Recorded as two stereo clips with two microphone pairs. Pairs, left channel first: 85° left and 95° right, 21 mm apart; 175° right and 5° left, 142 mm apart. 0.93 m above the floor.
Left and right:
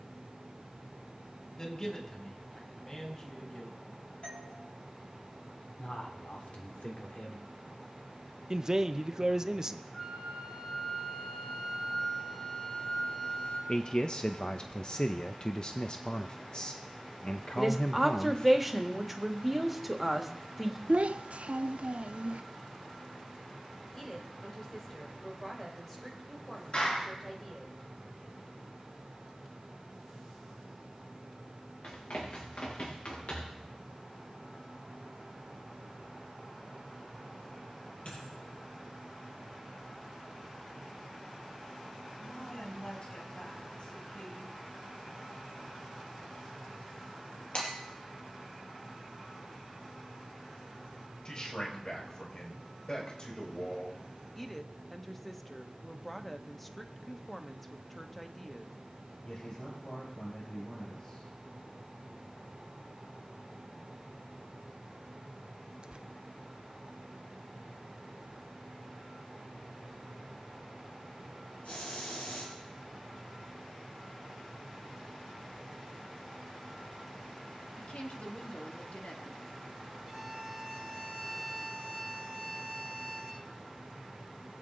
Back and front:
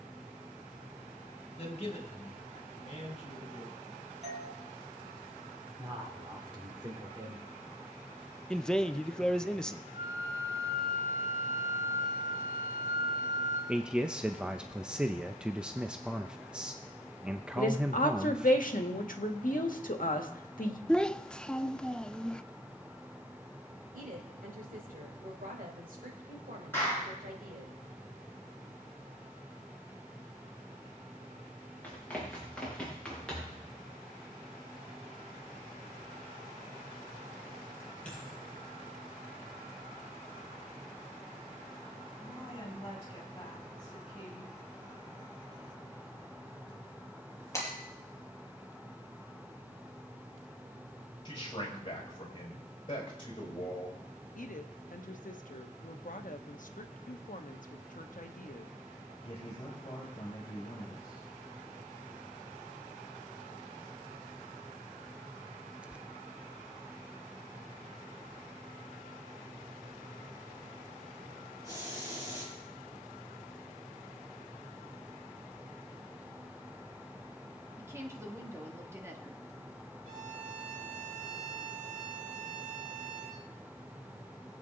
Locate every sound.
1.6 s a man speaking: 145° left, 4 m
4.2 s a doorbell: 45° left, 3 m
5.8 s a man speaking: 65° left, 3 m
8.5 s a man speaking: 95° right, 0.7 m
9.9 s a flute: 60° left, 6.5 m
13.7 s a man speaking: 90° left, 0.7 m
17.6 s a woman speaking: straight behind, 1.7 m
20.9 s a child speaking: 90° right, 0.5 m
23.9 s a woman speaking: 15° left, 4.5 m
26.7 s a clap: 110° left, 10 m
31.8 s running footsteps: 110° left, 6.5 m; by 33.6 s 105° left, 8.5 m
38.0 s a dropped coin: 105° left, 8 m
42.2 s a woman speaking: 130° left, 7 m
47.5 s breaking glass: 120° left, 4.5 m
51.2 s a man speaking: 130° left, 5 m
54.4 s a woman speaking: 170° left, 1.1 m
59.2 s a man speaking: 140° left, 5.5 m
65.8 s tearing paper: 75° right, 0.5 m
71.6 s a hiss: 75° left, 5.5 m
77.8 s a woman speaking: 80° left, 2.0 m
80.0 s a violin: 10° right, 3.5 m